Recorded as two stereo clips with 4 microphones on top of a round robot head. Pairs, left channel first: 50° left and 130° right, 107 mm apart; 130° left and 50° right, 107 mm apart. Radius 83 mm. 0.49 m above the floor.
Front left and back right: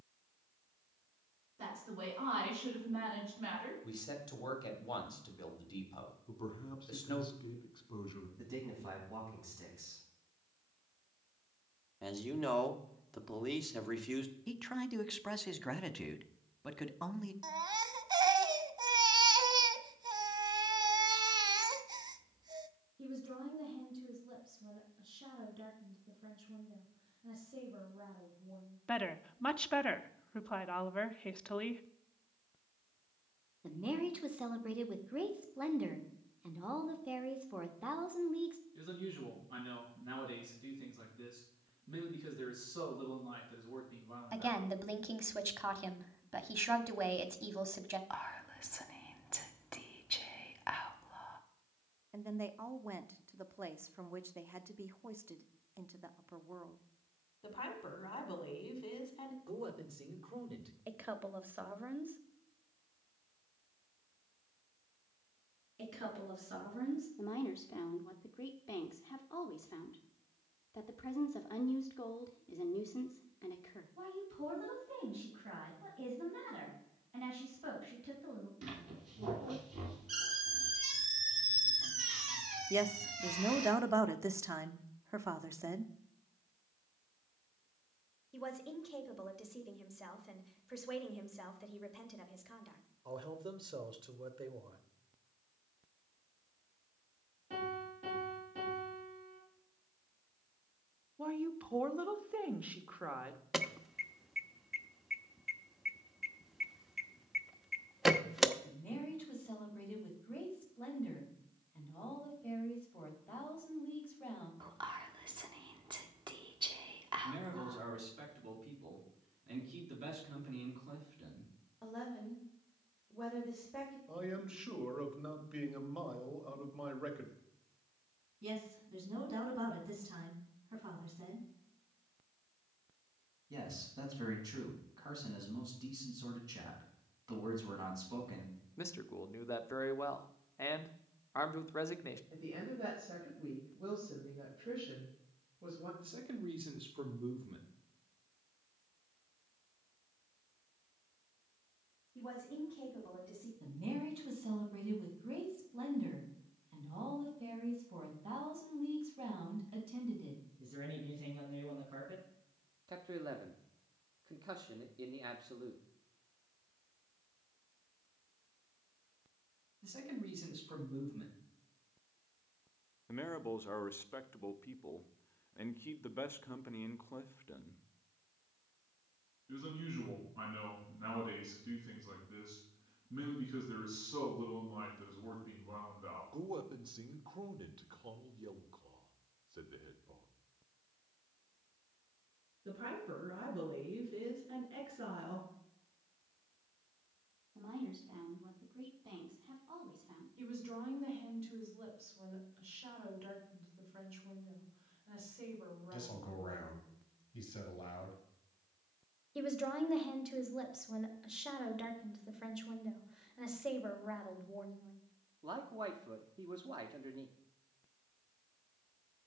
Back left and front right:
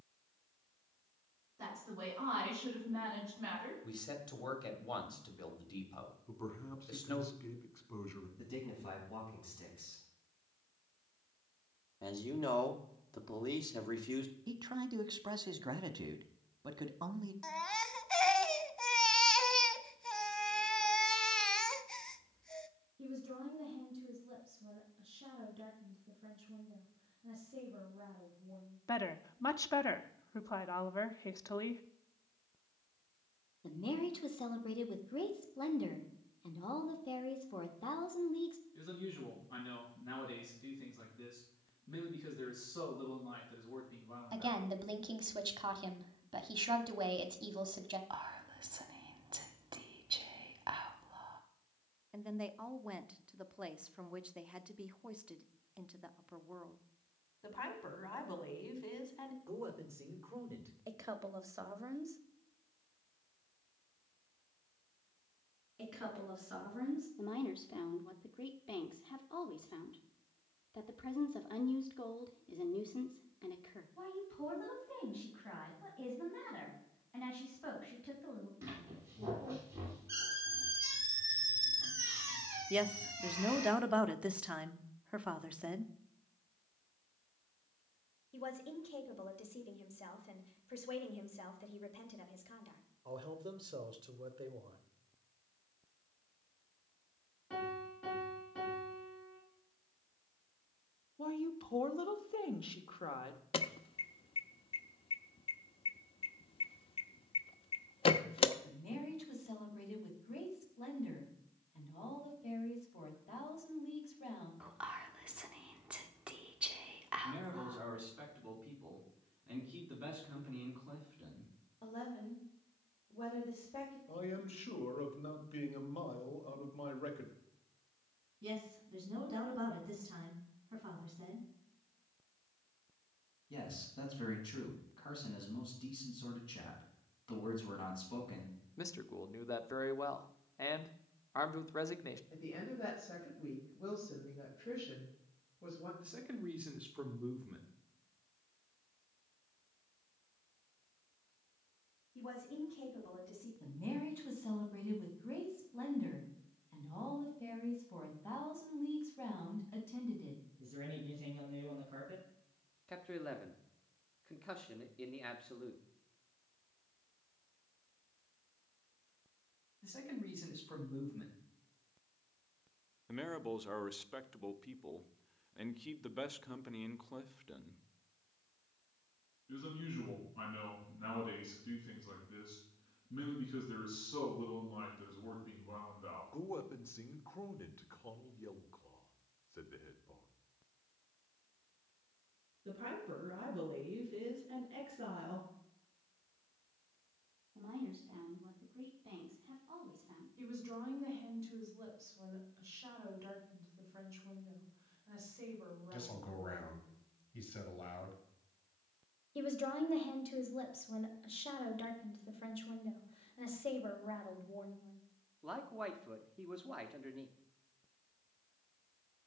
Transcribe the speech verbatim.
That's the way I should have managed matters. We set to work at once to build the depot. But perhaps The you could snow escape exposure. The dignified walking sticks. As you know, the police have refused. He tried to express his gratitude, but could only. He was drawing the hand to his lips when a shadow darkened the French window, and a saber rattled one. Better, much better, replied Oliver hastily. The marriage was celebrated with great splendor, and all the fairies for a thousand leagues. It was unusual, I know, nowadays to do things like this, mainly because there is so little in life that is worth being violent about. Again, the blinking switch caught him, but he shrugged away its evil suggestion. Are listening to D J Outlaw. And then they all went to the place from which they had to be hoisted into the upper world. The piper, I believe, is an. Go up and sing Cronin. A couple of sovereigns? A couple of sovereigns? The miners found what the great banks have always found, that the presence of unused gold is a nuisance and a curse. Why, you poor little thing, she cried. What is the matter? And as she spoke, she took the little. Yes, there's no doubt about it this time, her father said. He was incapable of deceiving himself and persuading himself that he repented of his conduct. All help themselves to what they want. Why, you poor little thing, she cried. The marriage was celebrated with great splendor, and all the fairies for a thousand leagues round. You are listening to D J Outlaw. Marivals are respectable people, and keep the best company in Clifton. Eleven. Whether the spec. I am sure of not being a mile out of my reckoning. Yes, there's no doubt about it this time, her father said. Yes, that's very true. Carson is a most decent sort of chap. The words were not spoken. Mister Gould knew that very well, and, armed with resignation. At the end of that second week, Wilson, the electrician, was one. The second reason is for movement. He was incapable of deceiving. The marriage was celebrated with great splendor, and all the fairies for a thousand leagues round attended it. Is there anything new on the carpet? Chapter eleven. Concussion in the absolute. The second reason is for movement. The Marivals are respectable people, and keep the best company in Clifton. It is unusual, I know, nowadays to do things like this, mainly because there is so little in life that is worth being violent about. Go up and sing Cronin to Colonel Yellowclaw, said the head bard. The piper, I believe, is an exile. The miners found what the great banks have always found. He was drawing the hand to his lips when a shadow darkened the French window, and a saber rattled. Guess I'll go around, he said aloud. He was drawing the hand to his lips when a shadow darkened the French window, and a saber rattled warningly. Like Whitefoot, he was white underneath.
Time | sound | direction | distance
1.6 | a woman speaking | 110° right | 7 m
3.8 | a man speaking | 95° left | 2 m
6.3 | a man speaking | 80° left | 1.9 m
8.4 | a man speaking | 170° left | 4.5 m
12.0 | a man speaking | 145° left | 1.5 m
14.5 | a man speaking | 35° right | 0.9 m
17.4 | a baby crying | 145° right | 0.7 m
23.0 | a woman speaking | 85° right | 7 m
28.9 | a woman speaking | 125° left | 0.7 m
33.6 | a woman speaking | 155° left | 1.5 m
38.8 | a man speaking | 175° right | 5 m
44.3 | a woman speaking | 70° right | 1.4 m
48.1 | whispering | 35° right | 0.9 m
52.1 | a woman speaking | 110° right | 0.8 m
57.4 | a woman speaking | 85° left | 2.5 m
59.5 | a man speaking | 110° right | 2 m
60.9 | a woman speaking | 70° right | 1.1 m
65.8 | a woman speaking | 130° right | 6.5 m
67.2 | a woman speaking | 105° left | 1.0 m
74.0 | a woman speaking | 150° right | 4 m
78.6 | a squeak | 115° right | 3 m
82.7 | a woman speaking | 115° right | 0.8 m
88.3 | a woman speaking | 145° left | 2.0 m
93.0 | a man speaking | 90° right | 1.4 m
97.5 | a piano | 145° right | 5.5 m
101.2 | a woman speaking | 155° left | 1.2 m
103.5 | an alarm | 145° left | 0.7 m
108.6 | a woman speaking | 125° left | 3 m
114.6 | whispering | 125° right | 1.8 m
117.2 | a man speaking | 125° right | 4.5 m
121.8 | a woman speaking | 145° left | 3 m
124.1 | a man speaking | 150° left | 2 m
128.4 | a woman speaking | 95° right | 6.5 m
133.5 | a man speaking | 175° left | 4 m
138.8 | a man speaking | 95° left | 0.8 m
142.3 | a woman speaking | 170° right | 3.5 m
146.0 | a man speaking | 125° right | 1.6 m
152.2 | a woman speaking | 125° left | 3 m
153.6 | a woman speaking | 160° right | 4 m
160.6 | a man speaking | 95° right | 6.5 m
162.9 | a man speaking | 150° right | 1.1 m
169.8 | a man speaking | 160° right | 3.5 m
173.1 | a man speaking | 40° left | 0.7 m
179.5 | a man speaking | 175° left | 4.5 m
186.3 | a man speaking | 165° right | 1.3 m
192.7 | a woman speaking | 90° right | 7.5 m
197.6 | a woman speaking | 85° right | 6 m
200.4 | a woman speaking | 110° right | 5.5 m
205.9 | a man speaking | 95° left | 3 m
209.3 | a woman speaking | 150° left | 2.5 m
215.4 | a man speaking | 130° right | 1.1 m